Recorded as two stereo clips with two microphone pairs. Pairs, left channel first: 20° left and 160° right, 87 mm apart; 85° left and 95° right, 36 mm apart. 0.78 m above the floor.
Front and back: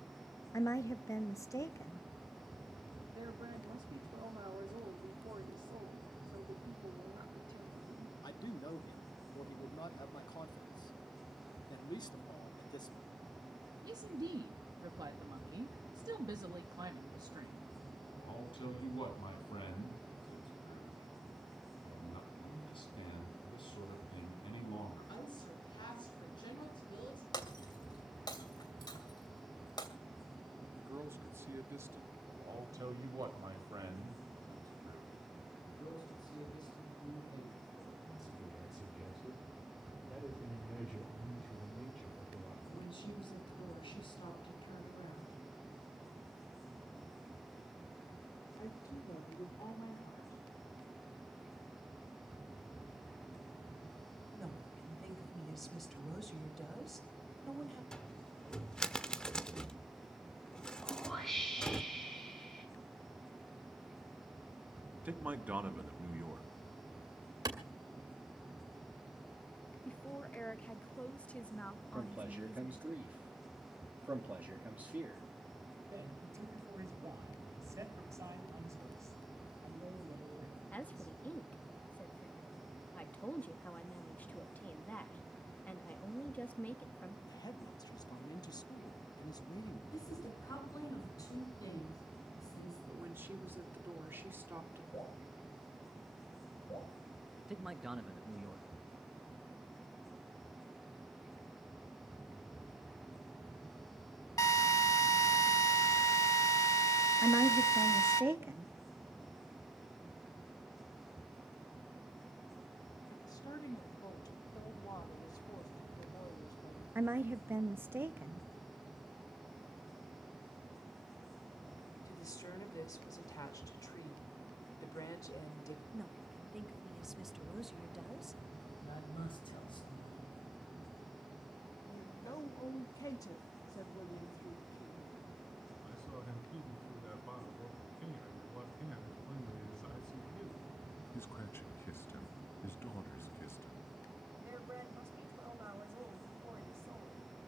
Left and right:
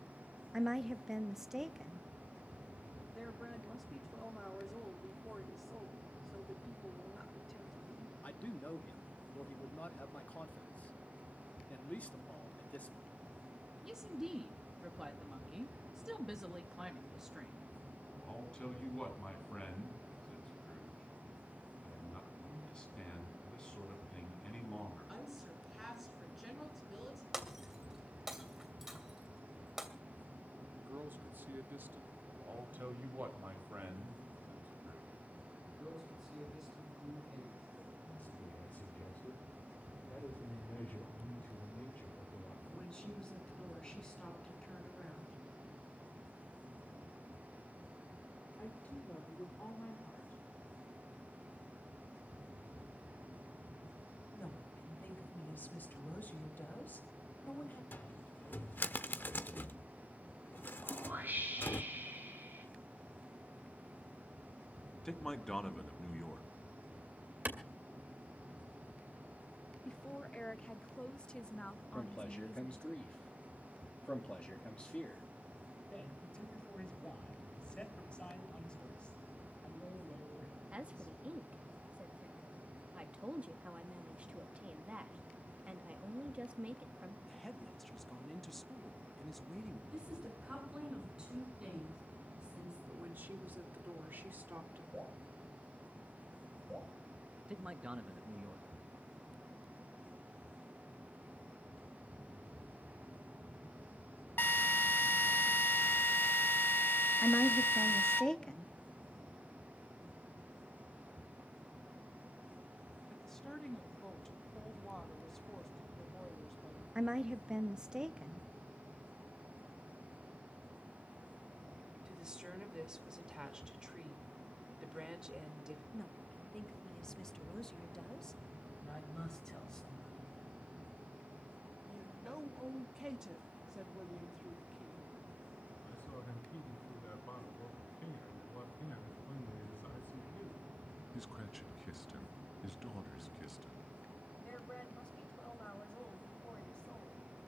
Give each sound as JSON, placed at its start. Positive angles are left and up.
{"t": 0.5, "sound": "a woman speaking", "azimuth_deg": -20, "distance_m": 0.8}
{"t": 3.1, "sound": "a woman speaking", "azimuth_deg": 175, "distance_m": 1.6}
{"t": 8.2, "sound": "a man speaking", "azimuth_deg": 50, "distance_m": 1.0}
{"t": 13.8, "sound": "a woman speaking", "azimuth_deg": -165, "distance_m": 1.1}
{"t": 18.1, "sound": "a man speaking", "azimuth_deg": 20, "distance_m": 6.5}
{"t": 25.1, "sound": "a woman speaking", "azimuth_deg": -10, "distance_m": 8.0}
{"t": 27.3, "sound": "breaking glass", "azimuth_deg": -15, "distance_m": 2.5}
{"t": 30.8, "sound": "a man speaking", "azimuth_deg": -110, "distance_m": 0.9}
{"t": 32.3, "sound": "a man speaking", "azimuth_deg": -115, "distance_m": 4.0}
{"t": 35.7, "sound": "a man speaking", "azimuth_deg": -15, "distance_m": 9.5}
{"t": 38.1, "sound": "a man speaking", "azimuth_deg": 110, "distance_m": 3.0}
{"t": 42.7, "sound": "a woman speaking", "azimuth_deg": 15, "distance_m": 9.5}
{"t": 48.6, "sound": "a woman speaking", "azimuth_deg": 55, "distance_m": 2.5}
{"t": 54.3, "sound": "a woman speaking", "azimuth_deg": 105, "distance_m": 5.0}
{"t": 57.9, "sound": "a cupboard door", "azimuth_deg": 100, "distance_m": 0.8}
{"t": 60.8, "sound": "a whoosh", "azimuth_deg": -70, "distance_m": 7.5}
{"t": 65.0, "sound": "a man speaking", "azimuth_deg": 145, "distance_m": 1.2}
{"t": 67.5, "sound": "a clap", "azimuth_deg": -125, "distance_m": 2.0}
{"t": 69.8, "sound": "a woman speaking", "azimuth_deg": 90, "distance_m": 0.6}
{"t": 71.9, "sound": "a man speaking", "azimuth_deg": 135, "distance_m": 1.3}
{"t": 75.9, "sound": "a man speaking", "azimuth_deg": 145, "distance_m": 4.0}
{"t": 80.7, "sound": "a woman speaking", "azimuth_deg": -50, "distance_m": 1.1}
{"t": 87.3, "sound": "a woman speaking", "azimuth_deg": 5, "distance_m": 0.8}
{"t": 89.9, "sound": "a woman speaking", "azimuth_deg": -30, "distance_m": 8.5}
{"t": 92.9, "sound": "a woman speaking", "azimuth_deg": -100, "distance_m": 2.5}
{"t": 94.9, "sound": "dripping", "azimuth_deg": -15, "distance_m": 5.5}
{"t": 97.5, "sound": "a man speaking", "azimuth_deg": -95, "distance_m": 0.6}
{"t": 104.4, "sound": "a drill", "azimuth_deg": 70, "distance_m": 1.5}
{"t": 107.2, "sound": "a woman speaking", "azimuth_deg": 145, "distance_m": 1.3}
{"t": 113.1, "sound": "a woman speaking", "azimuth_deg": 20, "distance_m": 1.2}
{"t": 117.0, "sound": "a woman speaking", "azimuth_deg": -145, "distance_m": 0.6}
{"t": 122.0, "sound": "a woman speaking", "azimuth_deg": -30, "distance_m": 2.0}
{"t": 125.9, "sound": "a woman speaking", "azimuth_deg": 125, "distance_m": 0.9}
{"t": 128.8, "sound": "a man speaking", "azimuth_deg": 15, "distance_m": 4.5}
{"t": 131.8, "sound": "a woman speaking", "azimuth_deg": -25, "distance_m": 1.2}
{"t": 135.8, "sound": "a man speaking", "azimuth_deg": 100, "distance_m": 6.0}
{"t": 141.1, "sound": "a man speaking", "azimuth_deg": -10, "distance_m": 0.6}
{"t": 144.4, "sound": "a woman speaking", "azimuth_deg": 135, "distance_m": 3.5}